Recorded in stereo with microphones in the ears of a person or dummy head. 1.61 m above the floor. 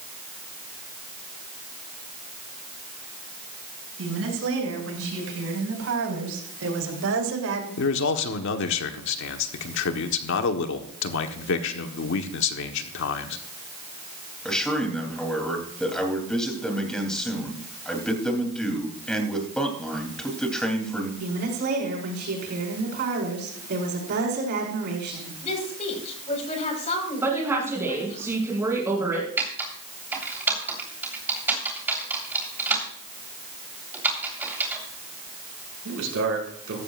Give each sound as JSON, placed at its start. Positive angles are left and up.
{"t": 4.0, "sound": "a woman speaking", "side_deg": -85, "distance_m": 7.5}
{"t": 7.8, "sound": "a man speaking", "side_deg": 75, "distance_m": 1.3}
{"t": 14.4, "sound": "a man speaking", "side_deg": 0, "distance_m": 3.0}
{"t": 21.2, "sound": "a woman speaking", "side_deg": -55, "distance_m": 5.5}
{"t": 25.4, "sound": "a woman speaking", "side_deg": 35, "distance_m": 5.0}
{"t": 27.2, "sound": "a woman speaking", "side_deg": -15, "distance_m": 6.0}
{"t": 29.4, "sound": "typing on a keyboard", "side_deg": -10, "distance_m": 3.0}
{"t": 35.9, "sound": "a man speaking", "side_deg": -70, "distance_m": 5.5}